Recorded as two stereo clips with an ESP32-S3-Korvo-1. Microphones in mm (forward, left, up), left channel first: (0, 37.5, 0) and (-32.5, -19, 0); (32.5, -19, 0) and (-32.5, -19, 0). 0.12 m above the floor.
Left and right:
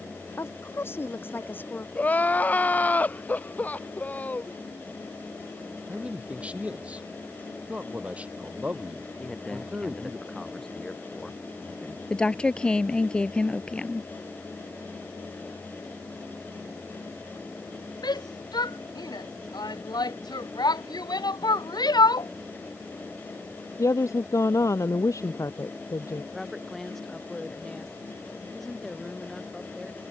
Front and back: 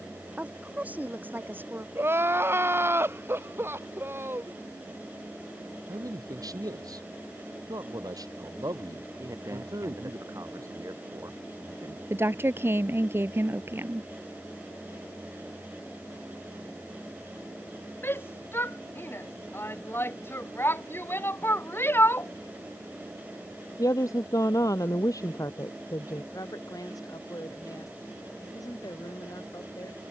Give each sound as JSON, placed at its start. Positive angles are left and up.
{"t": 0.4, "sound": "a woman speaking", "azimuth_deg": 110}
{"t": 1.9, "sound": "crying", "azimuth_deg": 125}
{"t": 5.9, "sound": "a man speaking", "azimuth_deg": 170}
{"t": 9.2, "sound": "a man speaking", "azimuth_deg": 145}
{"t": 12.1, "sound": "a woman speaking", "azimuth_deg": 135}
{"t": 18.0, "sound": "a shout", "azimuth_deg": 55}
{"t": 23.8, "sound": "a woman speaking", "azimuth_deg": 25}
{"t": 26.3, "sound": "a woman speaking", "azimuth_deg": -25}